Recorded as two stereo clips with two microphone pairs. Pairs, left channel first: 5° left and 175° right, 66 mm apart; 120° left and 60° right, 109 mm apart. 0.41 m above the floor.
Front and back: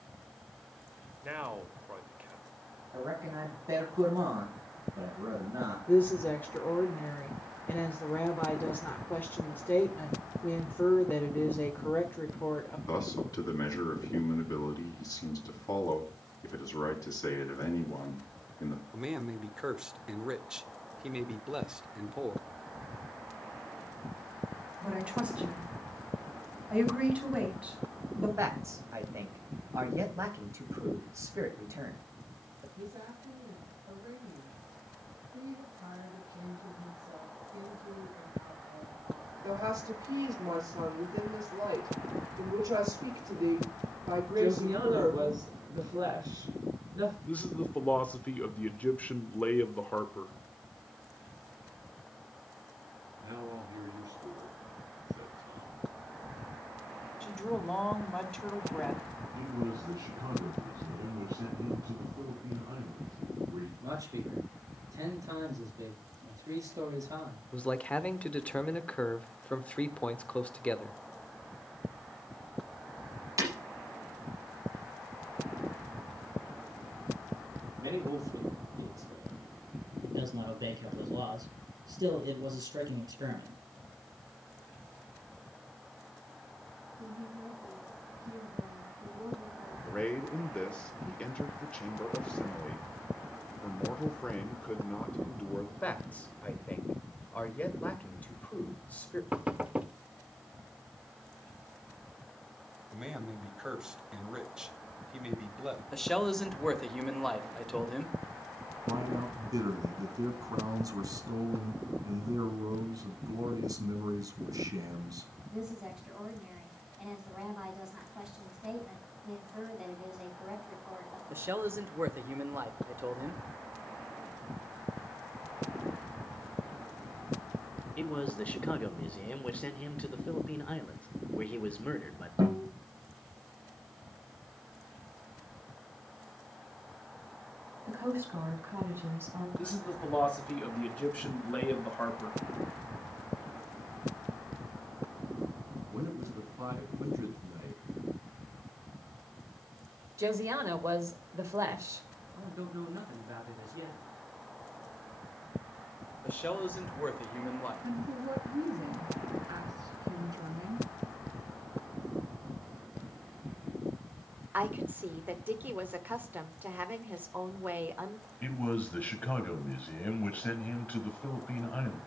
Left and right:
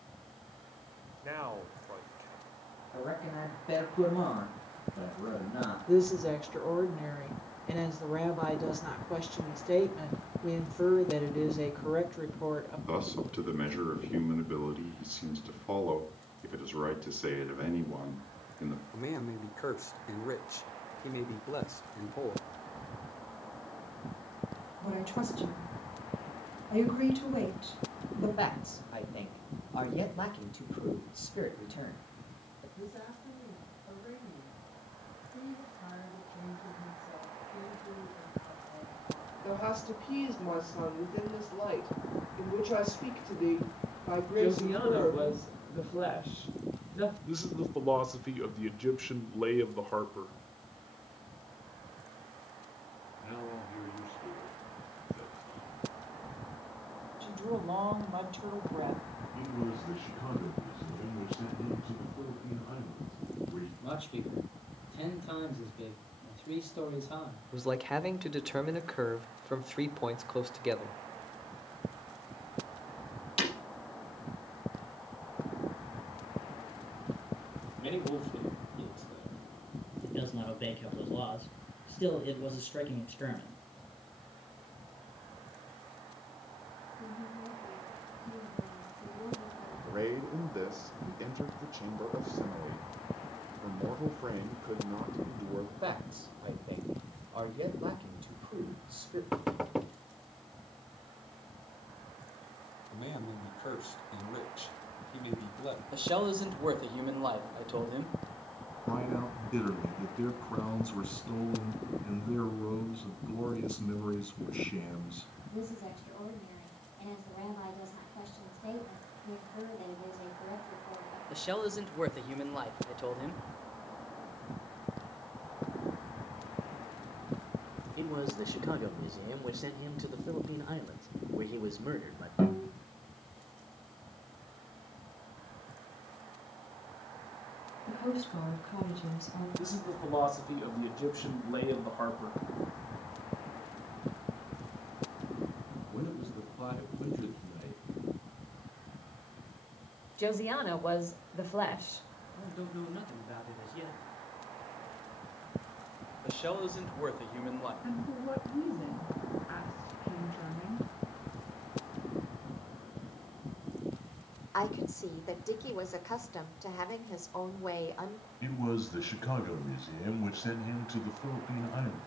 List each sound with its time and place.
1.2 s a man speaking: 115° right, 1.2 m
2.9 s a man speaking: 155° left, 3 m
5.9 s a woman speaking: 35° left, 1.1 m
12.9 s a man speaking: 20° left, 2.5 m
18.9 s a man speaking: 110° left, 0.8 m
24.8 s a woman speaking: 110° left, 4 m
28.4 s a man speaking: 145° left, 2.5 m
32.8 s a woman speaking: straight behind, 6 m
39.4 s a woman speaking: 165° left, 7.5 m
44.4 s a woman speaking: 175° right, 6 m
47.3 s a man speaking: 25° left, 0.8 m
53.2 s a man speaking: straight behind, 8 m
57.2 s a woman speaking: 60° right, 1.4 m
59.4 s a man speaking: 175° left, 4 m
63.8 s a man speaking: 150° left, 8.5 m
67.5 s a man speaking: 25° left, 0.8 m
73.4 s breaking glass: 150° left, 5.5 m
77.8 s a man speaking: 160° left, 8.5 m
80.0 s a man speaking: 170° right, 5 m
87.0 s a woman speaking: 175° left, 4 m
89.8 s a man speaking: 50° right, 1.0 m
95.8 s a man speaking: 55° right, 1.8 m
99.3 s knocking: 145° right, 0.7 m
102.9 s a man speaking: 105° left, 1.8 m
105.9 s a man speaking: 80° right, 1.3 m
108.9 s a man speaking: 160° right, 3.5 m
115.5 s a woman speaking: 105° left, 3.5 m
121.3 s a man speaking: 155° right, 0.9 m
128.0 s a man speaking: 45° right, 1.2 m
132.4 s a guitar: 175° right, 4 m
137.8 s a woman speaking: 135° left, 3.5 m
139.6 s a man speaking: 70° left, 3 m
145.9 s a man speaking: 145° left, 3.5 m
150.2 s a woman speaking: straight behind, 1.7 m
152.3 s a man speaking: 160° left, 4 m
156.2 s a man speaking: 50° left, 1.8 m
157.8 s a woman speaking: 175° right, 6 m
164.5 s a woman speaking: 150° left, 1.2 m
168.4 s a man speaking: 65° left, 2.5 m